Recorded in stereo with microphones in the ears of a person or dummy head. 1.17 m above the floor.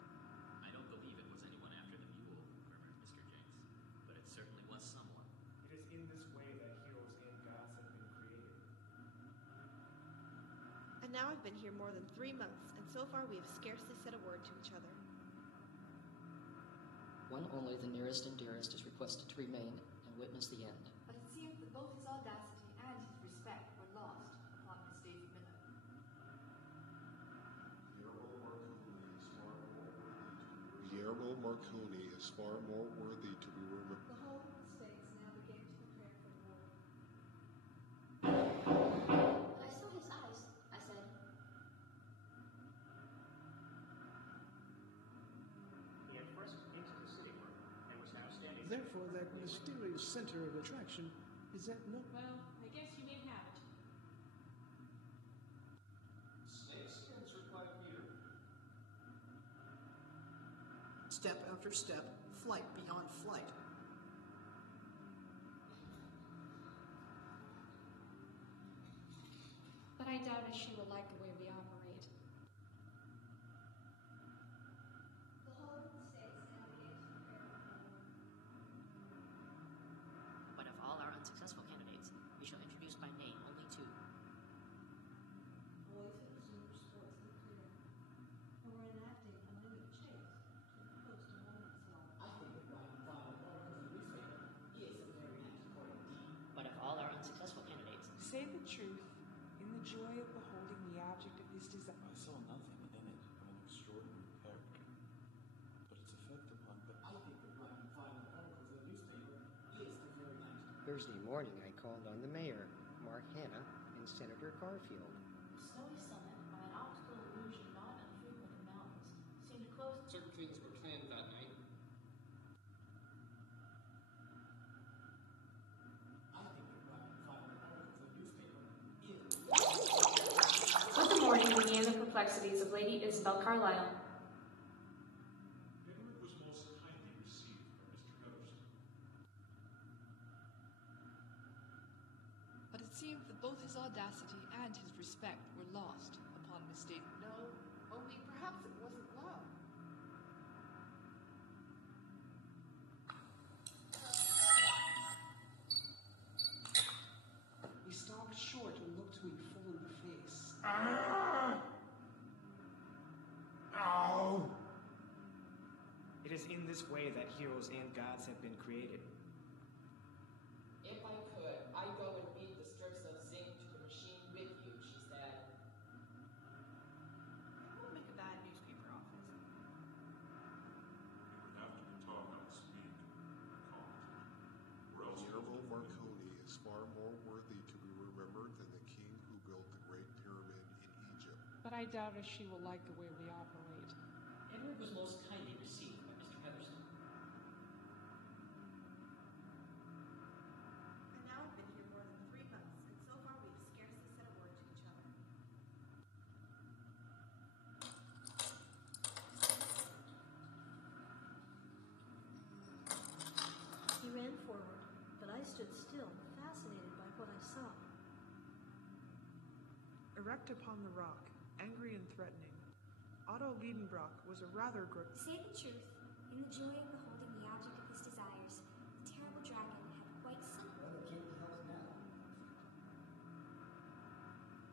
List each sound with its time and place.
0.6 s a man speaking: 75° right (ahead or behind), 1.6 m
5.6 s a man speaking: 80° left, 4 m
11.0 s a woman speaking: 35° right (ahead or behind), 0.5 m
17.3 s a man speaking: 30° left (ahead or behind), 1.2 m
21.1 s a woman speaking: 5° left (ahead or behind), 3.5 m
27.8 s a man speaking: 35° right (ahead or behind), 8.5 m
30.8 s a man speaking: 35° right (ahead or behind), 0.9 m
34.1 s a woman speaking: 30° right (ahead or behind), 1.8 m
38.2 s hammering: 45° right (ahead or behind), 3.5 m
39.5 s a woman speaking: 15° right (ahead or behind), 3 m
46.1 s a man speaking: 25° right (ahead or behind), 2.5 m
48.6 s a man speaking: 35° right (ahead or behind), 0.7 m
52.1 s a woman speaking: 80° left, 1.7 m
56.5 s a man speaking: 35° right (ahead or behind), 7 m
61.1 s a woman speaking: 85° right, 1.1 m
65.7 s a child speaking: 25° left (ahead or behind), 3 m
70.0 s a woman speaking: 80° left, 1.9 m
75.4 s a woman speaking: 60° left (ahead or behind), 7.5 m
80.6 s a man speaking: 85° right, 0.7 m
85.7 s a woman speaking: 45° right (ahead or behind), 8.5 m
92.2 s a man speaking: 30° left (ahead or behind), 6 m
96.6 s a man speaking: 40° right (ahead or behind), 1.1 m
98.2 s a woman speaking: 35° left (ahead or behind), 1.2 m
102.0 s a man speaking: 40° left (ahead or behind), 1.8 m
107.0 s a man speaking: 30° right (ahead or behind), 7.5 m
110.9 s a man speaking: 20° left (ahead or behind), 0.6 m
115.5 s a woman speaking: 10° right (ahead or behind), 6 m
120.1 s a man speaking: 50° right (ahead or behind), 2.5 m
126.3 s a man speaking: 50° right (ahead or behind), 5.5 m
129.3 s dripping: 30° right (ahead or behind), 0.6 m
131.0 s a woman speaking: 15° right (ahead or behind), 2.5 m
135.8 s a man speaking: 75° right (ahead or behind), 3 m
142.7 s a woman speaking: 45° left (ahead or behind), 0.7 m
147.1 s a woman speaking: 10° left (ahead or behind), 2.5 m
153.1 s a camera shutter: 15° right (ahead or behind), 1.3 m
157.8 s a woman speaking: 15° left (ahead or behind), 3 m
160.6 s a shout: 20° left (ahead or behind), 1.1 m
166.2 s a man speaking: 75° left (ahead or behind), 1.1 m
170.8 s a woman speaking: 40° right (ahead or behind), 4 m
177.6 s a woman speaking: 60° left (ahead or behind), 1.9 m
181.3 s a man speaking: 85° right, 2.5 m
185.1 s a man speaking: 80° left, 1.0 m
191.6 s a woman speaking: centre (ahead or behind), 0.7 m
194.5 s a man speaking: 40° right (ahead or behind), 2.5 m
201.1 s a woman speaking: 65° right (ahead or behind), 2.5 m
207.8 s a dropped coin: 55° left (ahead or behind), 0.9 m
214.0 s a woman speaking: 20° left (ahead or behind), 1.7 m
220.2 s a woman speaking: 55° right (ahead or behind), 0.6 m
225.2 s a woman speaking: 80° right, 1.8 m
230.7 s a man speaking: 85° left, 5 m